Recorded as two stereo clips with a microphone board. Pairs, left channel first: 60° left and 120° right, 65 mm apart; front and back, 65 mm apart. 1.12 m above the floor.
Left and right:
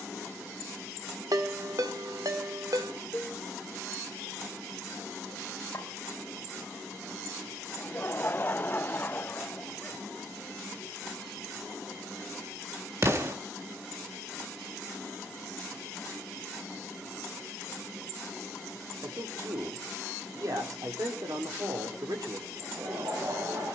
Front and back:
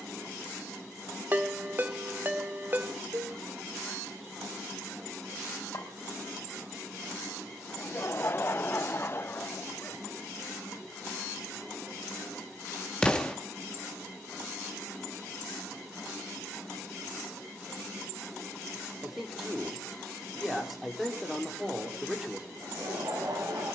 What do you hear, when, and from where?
1.3 s a ringtone: 120° right, 1.5 m
3.1 s a cowbell: 120° left, 1.9 m
5.7 s a clink: 10° left, 4 m
7.7 s laughter: 25° left, 0.9 m
13.0 s an explosion: 75° right, 1.8 m
19.0 s a man speaking: 90° right, 3.5 m
22.5 s laughter: 150° right, 6.5 m